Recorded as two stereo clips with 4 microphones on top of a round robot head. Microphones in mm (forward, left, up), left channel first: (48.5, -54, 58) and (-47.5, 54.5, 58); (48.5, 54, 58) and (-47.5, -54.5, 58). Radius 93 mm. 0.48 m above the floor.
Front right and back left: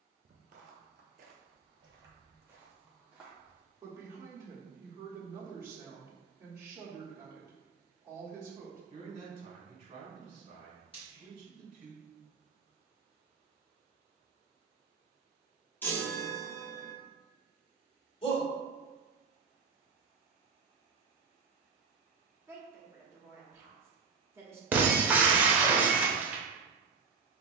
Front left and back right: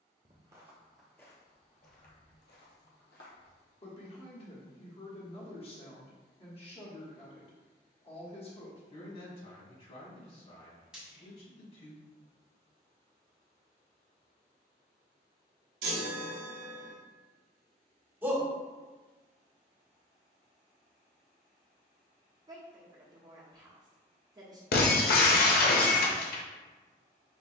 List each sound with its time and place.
0.2 s footsteps: 170° left, 0.8 m; by 3.6 s 45° left, 1.4 m
3.8 s a woman speaking: 70° left, 1.2 m
8.9 s a man speaking: 85° left, 1.6 m
10.9 s frying: 50° right, 1.6 m
15.8 s a chime: 125° right, 0.7 m
18.2 s a shout: 60° right, 1.6 m
22.5 s a woman speaking: 170° right, 1.1 m
24.7 s breaking glass: 50° left, 0.6 m